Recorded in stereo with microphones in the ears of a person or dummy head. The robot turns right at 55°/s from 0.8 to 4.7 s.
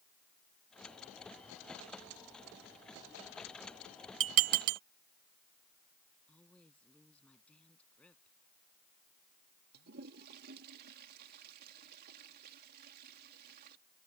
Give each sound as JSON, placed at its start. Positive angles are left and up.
{"t": 4.2, "sound": "dishes clattering", "side_deg": -30}
{"t": 6.3, "sound": "a woman speaking", "side_deg": 5}
{"t": 9.7, "sound": "a toilet flushing", "side_deg": -55}